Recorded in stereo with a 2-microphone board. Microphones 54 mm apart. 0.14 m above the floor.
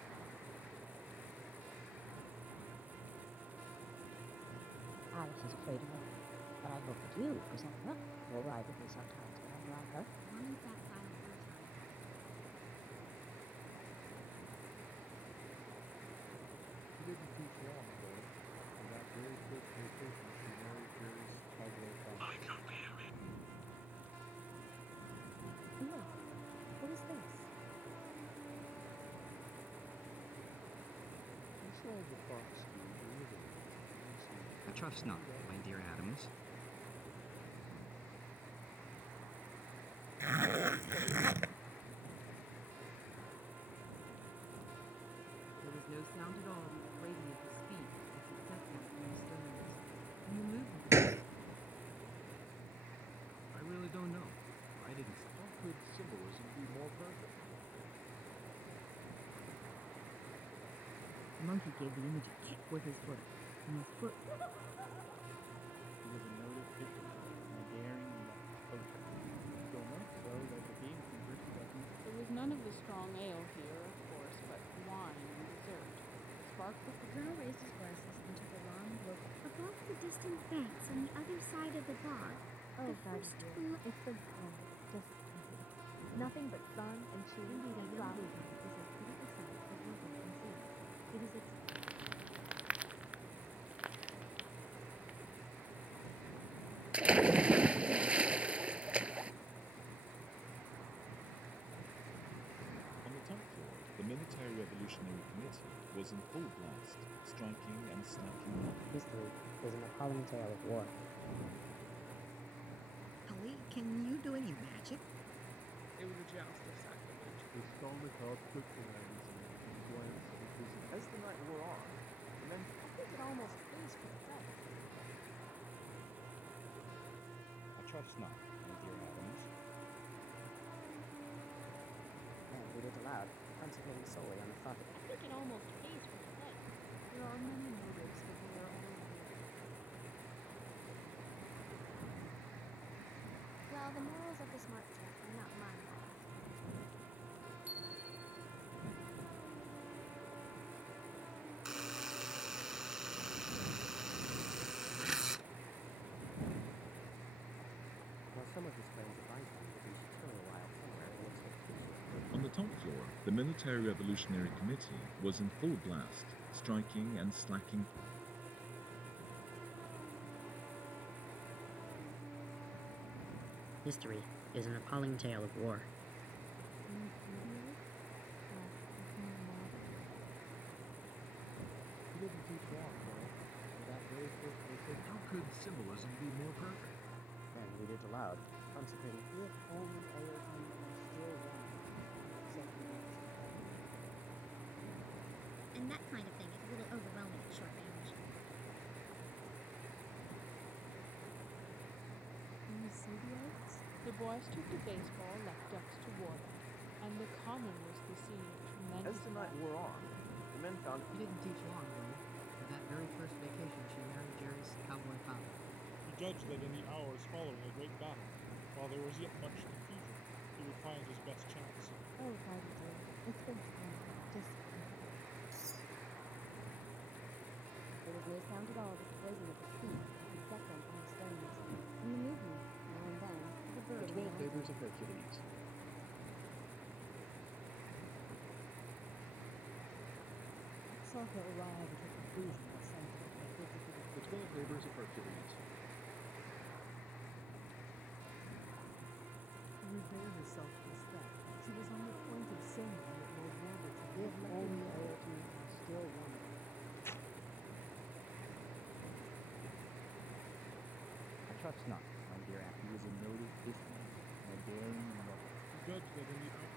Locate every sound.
5.1 s a woman speaking: 30° right (ahead or behind); by 10.1 s 30° left (ahead or behind)
10.2 s a woman speaking: 5° left (ahead or behind)
17.0 s a man speaking: 40° left (ahead or behind)
22.2 s whispering: 10° right (ahead or behind)
25.8 s a woman speaking: 45° right (ahead or behind)
31.6 s a man speaking: 75° left (ahead or behind)
34.7 s a man speaking: 15° left (ahead or behind)
40.2 s a zipper: 50° right (ahead or behind)
45.6 s a woman speaking: 25° left (ahead or behind)
50.9 s a gunshot: 55° right (ahead or behind)
53.5 s a man speaking: 20° right (ahead or behind)
55.4 s a man speaking: 25° right (ahead or behind)
61.4 s a woman speaking: 35° right (ahead or behind)
64.3 s laughter: 30° left (ahead or behind)
66.0 s a man speaking: 20° left (ahead or behind)
72.0 s a woman speaking: 25° left (ahead or behind)
77.0 s a woman speaking: 20° left (ahead or behind)
79.4 s a woman speaking: 35° right (ahead or behind)
82.8 s a woman speaking: 65° left (ahead or behind)
87.5 s a woman speaking: 45° right (ahead or behind)
91.7 s crumpling: 20° right (ahead or behind)
96.9 s a splash: 20° right (ahead or behind)
103.0 s a man speaking: 10° right (ahead or behind)
108.9 s a man speaking: 65° left (ahead or behind)
113.3 s a man speaking: centre (ahead or behind)
116.0 s a woman speaking: 10° right (ahead or behind)
117.5 s a man speaking: 85° left
120.9 s a man speaking: 75° right (ahead or behind)
122.8 s a woman speaking: 80° left
127.8 s a man speaking: 45° left (ahead or behind)
132.5 s a man speaking: 70° left (ahead or behind)
134.9 s a woman speaking: 35° left (ahead or behind)
137.1 s a woman speaking: 65° left (ahead or behind)
143.7 s a woman speaking: 5° right (ahead or behind)
147.7 s a bicycle bell: 25° right (ahead or behind)
151.7 s a buzzer: 10° right (ahead or behind)
158.3 s a man speaking: 80° left
162.3 s a man speaking: 25° right (ahead or behind)
167.9 s a cupboard door: 75° left (ahead or behind)
173.8 s a man speaking: 20° right (ahead or behind)
176.8 s a woman speaking: 15° left (ahead or behind)
182.1 s a man speaking: 15° left (ahead or behind)
185.1 s a man speaking: 20° left (ahead or behind)
187.5 s a man speaking: 55° left (ahead or behind)
189.3 s a man speaking: 80° left
195.7 s a woman speaking: 10° right (ahead or behind)
202.7 s a woman speaking: 50° left (ahead or behind)
204.1 s a woman speaking: 15° right (ahead or behind)
209.0 s a man speaking: 45° left (ahead or behind)
211.1 s a man speaking: 10° right (ahead or behind)
216.1 s a man speaking: 15° right (ahead or behind)
222.2 s a woman speaking: 75° left (ahead or behind)
225.5 s cutlery clinking: 65° right (ahead or behind)
228.1 s a woman speaking: 70° right (ahead or behind)
234.0 s a man speaking: 20° right (ahead or behind)
240.9 s a man speaking: 50° left (ahead or behind)
244.1 s a man speaking: 25° right (ahead or behind)
249.8 s a woman speaking: 60° left (ahead or behind)
254.2 s a man speaking: 65° left (ahead or behind)
257.0 s tearing paper: 45° left (ahead or behind)
261.5 s a man speaking: 5° left (ahead or behind)
262.8 s a man speaking: 65° right (ahead or behind)
265.7 s a man speaking: 35° right (ahead or behind)